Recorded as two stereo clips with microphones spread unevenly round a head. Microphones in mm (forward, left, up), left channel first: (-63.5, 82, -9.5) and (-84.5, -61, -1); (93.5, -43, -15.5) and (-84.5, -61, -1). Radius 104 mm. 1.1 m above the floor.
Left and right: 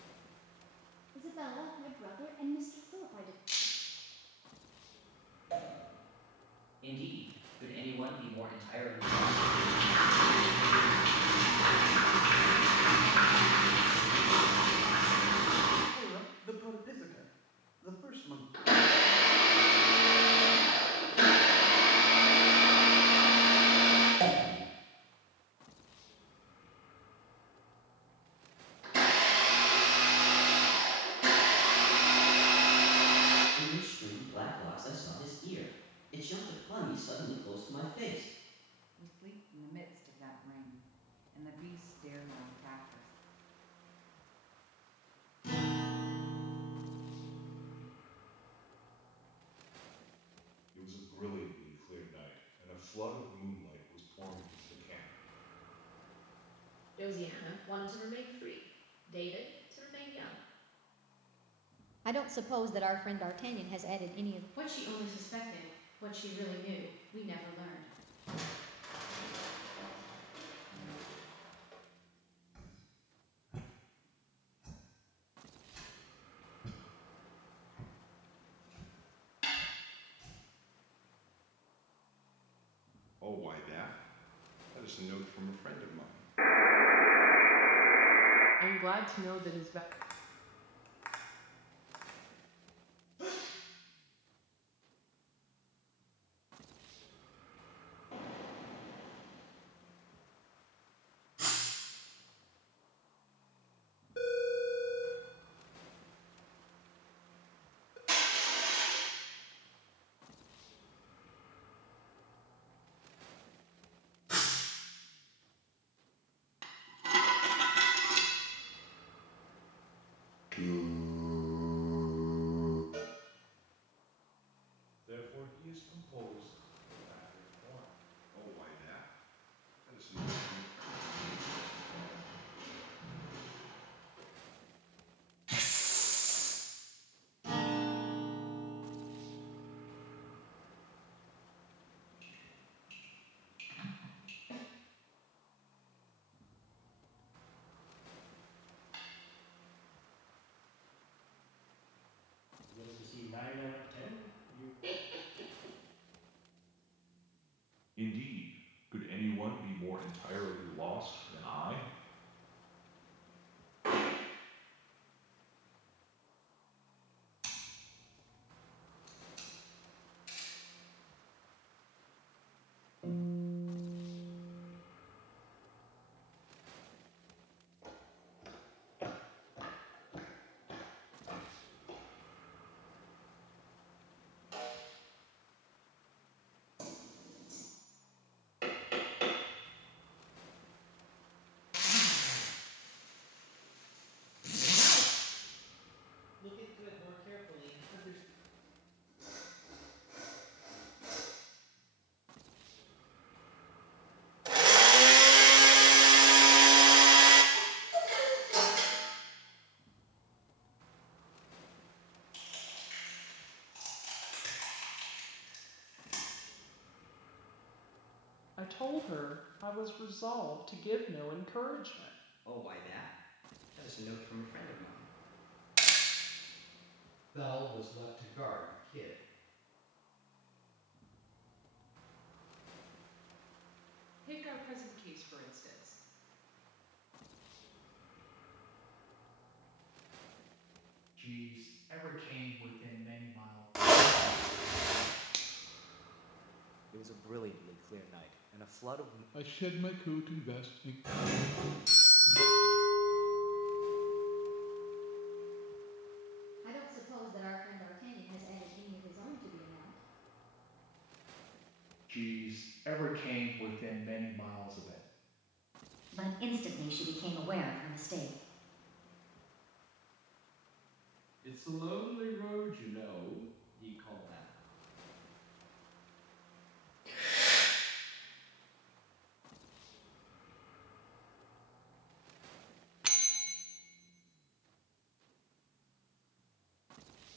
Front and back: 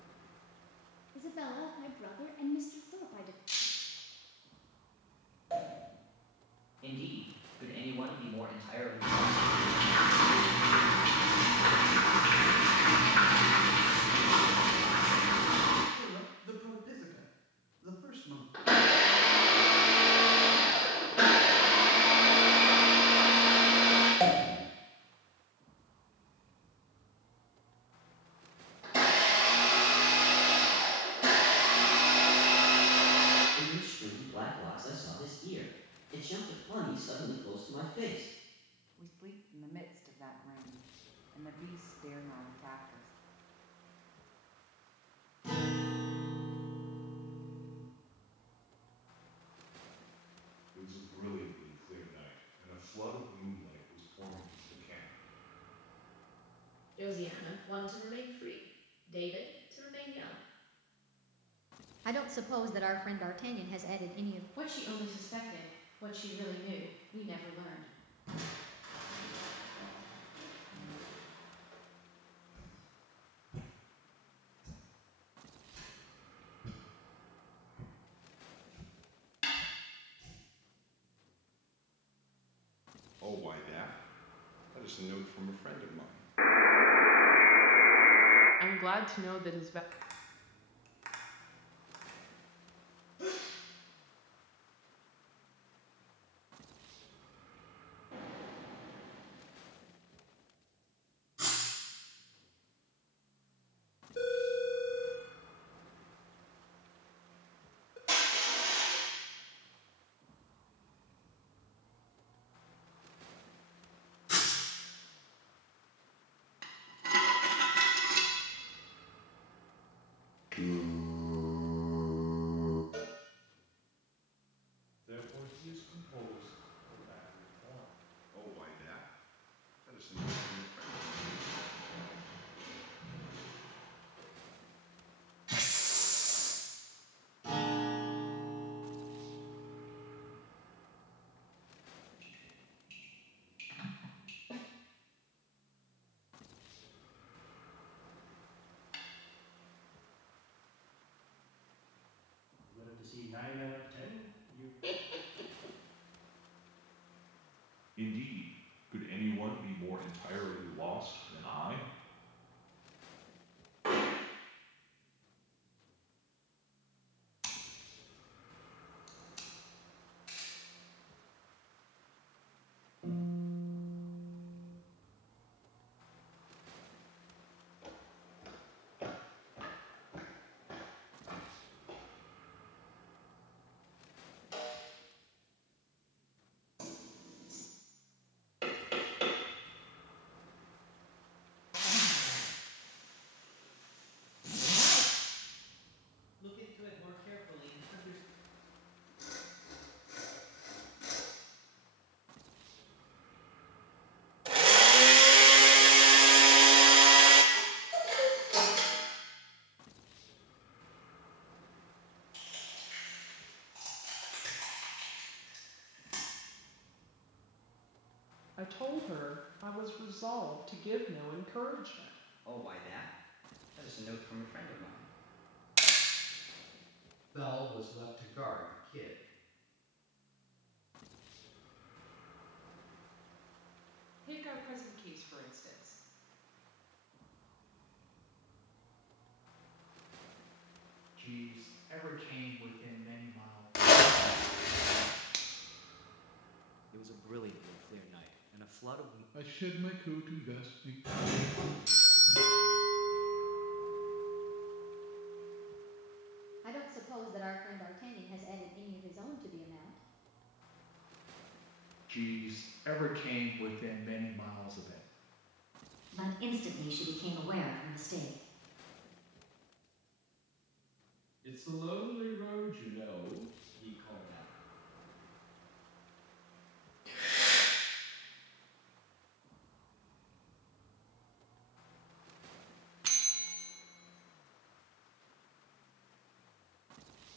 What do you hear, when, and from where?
1.1 s a woman speaking: 20° right, 0.7 m
3.5 s a crack: 75° left, 1.6 m
5.5 s a pop: 110° right, 3 m
6.8 s a man speaking: 105° right, 2 m
9.0 s boiling: 140° right, 3 m
15.9 s a man speaking: 160° left, 1.8 m
18.5 s a blender: 90° left, 2 m
24.2 s a pop: 105° right, 0.9 m
28.8 s a blender: 105° right, 3.5 m
33.6 s a man speaking: 70° left, 2.5 m
39.0 s a woman speaking: 95° right, 1.3 m
45.4 s a guitar: 100° left, 1.7 m
50.7 s a man speaking: 125° left, 2 m
57.0 s a woman speaking: 55° left, 2.5 m
62.0 s a woman speaking: 145° right, 0.6 m
64.6 s a woman speaking: 75° left, 1.4 m
68.3 s crushing: 170° left, 1.2 m
72.5 s a whoosh: straight behind, 2 m
79.4 s a snare drum: 55° left, 1.8 m
83.2 s a man speaking: 125° right, 1.0 m
86.4 s a buzzer: 40° left, 0.7 m
88.6 s a woman speaking: 60° right, 0.5 m
89.9 s tapping: 160° left, 0.7 m
93.2 s a sneeze: 55° left, 1.4 m
98.1 s an explosion: 125° left, 0.8 m
101.4 s writing: 105° right, 3 m
104.2 s a phone ringing: 55° left, 0.8 m
108.1 s crushing: 105° right, 4 m
114.3 s writing: 5° right, 1.1 m
116.6 s dishes clattering: 140° right, 1.0 m
120.5 s singing: 60° left, 0.7 m
122.9 s a cowbell: 115° right, 3 m
125.0 s a man speaking: 140° right, 3.5 m
128.3 s a man speaking: 90° right, 2 m
130.2 s crushing: 165° right, 2.5 m
135.5 s a hiss: 120° right, 0.7 m
137.4 s a guitar: 125° right, 3 m
142.2 s dripping: 140° right, 3 m
144.5 s a snare drum: 75° left, 2.5 m
148.9 s a snare drum: 35° right, 1.0 m
152.7 s a man speaking: 120° left, 2.5 m
154.8 s laughter: 60° right, 1.1 m
158.0 s a man speaking: 145° right, 1.1 m
163.8 s hammering: 125° right, 3.5 m
167.4 s scissors: 85° right, 1.6 m
170.3 s a camera shutter: 90° left, 1.8 m
173.0 s a guitar: 155° right, 2.5 m
177.8 s footsteps: 105° right, 1.1 m; by 182.2 s 105° left, 2.5 m
184.5 s a snare drum: 60° right, 1.1 m
186.8 s keys jangling: 145° right, 3.5 m
188.6 s knocking: 120° right, 3.5 m
191.7 s a zipper: 80° left, 0.6 m
196.4 s a man speaking: 25° left, 1.2 m
198.3 s sawing: 15° right, 0.7 m
204.4 s a blender: 135° right, 0.5 m
207.5 s a chime: 110° right, 3 m
212.3 s crushing: 115° left, 2 m
218.6 s a woman speaking: 120° left, 0.8 m
222.4 s a man speaking: 95° left, 1.4 m
225.8 s a camera shutter: 125° right, 0.8 m
227.3 s a man speaking: 45° left, 2.5 m
234.3 s a woman speaking: 115° right, 1.9 m
241.2 s a man speaking: 125° right, 4 m
243.8 s a zipper: 10° right, 0.8 m
245.3 s a finger snap: 150° right, 0.7 m
246.9 s a man speaking: 170° right, 0.7 m
249.3 s a man speaking: 135° left, 0.5 m
251.0 s a doorbell: 160° right, 3 m
252.4 s a clink: 120° right, 1.6 m
256.6 s a woman speaking: 85° right, 1.0 m
262.1 s a man speaking: 35° left, 1.0 m
266.1 s a woman speaking: 175° right, 1.8 m
271.4 s a man speaking: 170° right, 2.5 m
277.1 s breathing: 45° left, 2 m
283.0 s a bell: 175° left, 0.8 m